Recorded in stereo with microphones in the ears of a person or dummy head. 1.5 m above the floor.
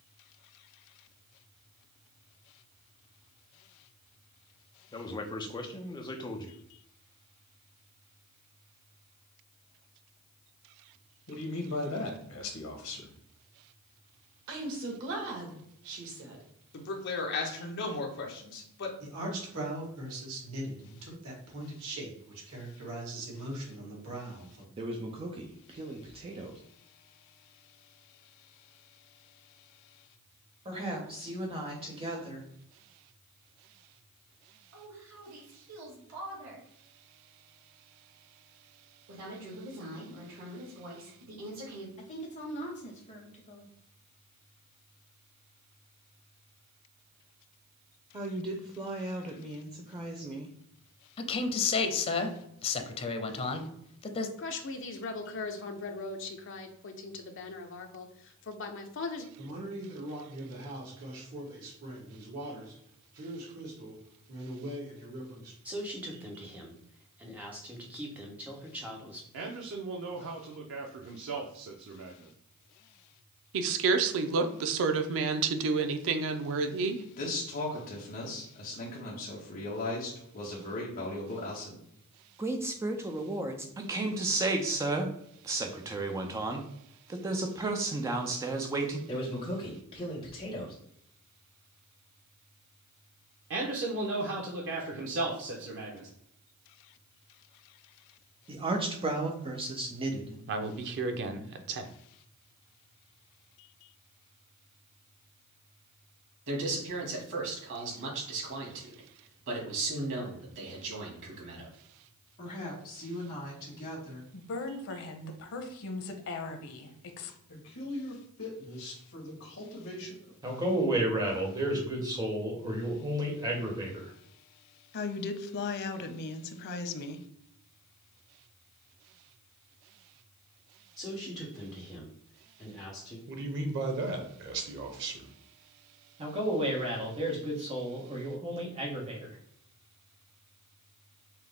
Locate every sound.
4.9 s a man speaking: 20° left (ahead or behind), 0.6 m
11.3 s a man speaking: 75° left (ahead or behind), 1.3 m
14.5 s a woman speaking: 70° right (ahead or behind), 1.6 m
16.7 s a man speaking: 55° left (ahead or behind), 0.9 m
19.0 s a man speaking: 85° right, 2 m
24.8 s a man speaking: 25° right (ahead or behind), 0.6 m
30.6 s a woman speaking: 25° right (ahead or behind), 1.2 m
34.7 s a woman speaking: 80° right, 2.5 m
39.1 s a woman speaking: 80° right, 1.7 m
42.0 s a woman speaking: 40° left (ahead or behind), 1.0 m
48.1 s a woman speaking: 25° right (ahead or behind), 0.5 m
51.2 s a man speaking: 30° left (ahead or behind), 0.5 m
54.4 s a woman speaking: 60° left (ahead or behind), 0.7 m
59.4 s a man speaking: 90° right, 1.7 m
65.7 s a man speaking: 5° right (ahead or behind), 1.0 m
69.3 s a man speaking: 70° right (ahead or behind), 0.6 m
73.5 s a woman speaking: 70° right (ahead or behind), 0.6 m
77.2 s a man speaking: 45° left (ahead or behind), 1.0 m
82.4 s a woman speaking: 10° right (ahead or behind), 0.5 m
83.8 s a man speaking: 15° right (ahead or behind), 0.5 m
89.1 s a man speaking: 25° left (ahead or behind), 1.6 m
93.5 s a man speaking: 70° right (ahead or behind), 0.9 m
98.5 s a man speaking: 25° right (ahead or behind), 0.7 m
100.5 s a man speaking: 60° right (ahead or behind), 0.7 m
106.5 s a man speaking: 65° right (ahead or behind), 2 m
112.4 s a woman speaking: 30° left (ahead or behind), 1.9 m
114.3 s a woman speaking: 60° left (ahead or behind), 0.8 m
117.5 s a man speaking: 65° left (ahead or behind), 1.4 m
120.4 s a man speaking: 15° right (ahead or behind), 1.1 m
124.9 s a woman speaking: 55° left (ahead or behind), 0.6 m
131.0 s a man speaking: 20° left (ahead or behind), 1.3 m
133.3 s a man speaking: 60° right (ahead or behind), 1.0 m
136.2 s a man speaking: 25° right (ahead or behind), 0.9 m